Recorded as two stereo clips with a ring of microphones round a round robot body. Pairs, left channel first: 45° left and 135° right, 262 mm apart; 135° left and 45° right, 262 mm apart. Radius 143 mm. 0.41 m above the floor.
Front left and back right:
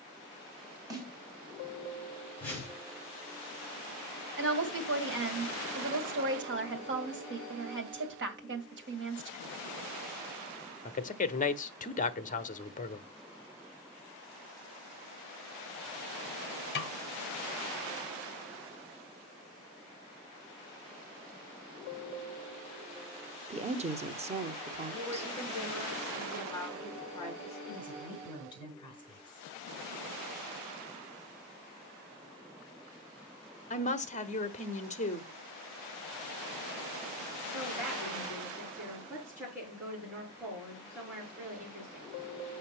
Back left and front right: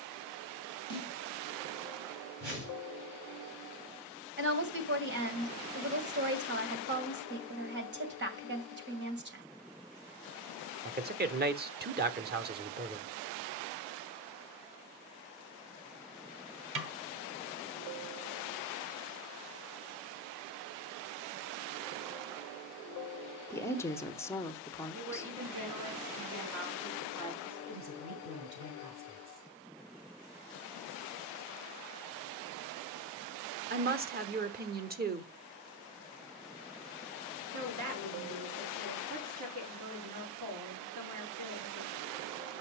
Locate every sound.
0.9 s a snare drum: 60° right, 3.5 m
2.4 s a whoosh: 40° right, 6 m
4.4 s a woman speaking: 90° right, 2.5 m
10.8 s a man speaking: 5° right, 1.0 m
16.8 s a snare drum: 5° right, 1.5 m
23.5 s a woman speaking: 160° right, 1.1 m
24.9 s a woman speaking: 35° right, 5.5 m
27.7 s a woman speaking: 30° right, 5.5 m
33.7 s a woman speaking: 5° right, 1.1 m
37.5 s a woman speaking: 50° right, 6.5 m